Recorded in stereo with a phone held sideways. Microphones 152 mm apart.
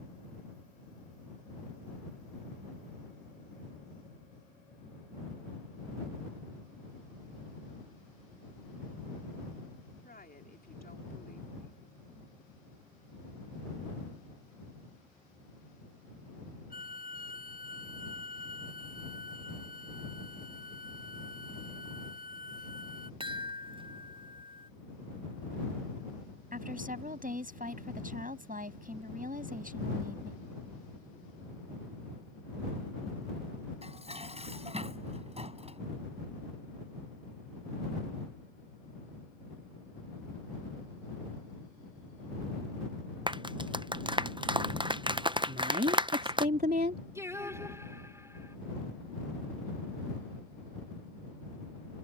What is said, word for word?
Try it if you don't believe me. After several days' fight for the child's life came the realization of need. Mine? Exclaimed the man.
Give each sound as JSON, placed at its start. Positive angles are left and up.
{"t": 10.0, "sound": "a woman speaking", "side_deg": 75}
{"t": 16.7, "sound": "a violin", "side_deg": 70}
{"t": 23.2, "sound": "a chime", "side_deg": -35}
{"t": 26.5, "sound": "a woman speaking", "side_deg": -65}
{"t": 33.8, "sound": "dishes clattering", "side_deg": -45}
{"t": 43.3, "sound": "a clap", "side_deg": -30}
{"t": 45.5, "sound": "a woman speaking", "side_deg": -75}
{"t": 47.1, "sound": "singing", "side_deg": -15}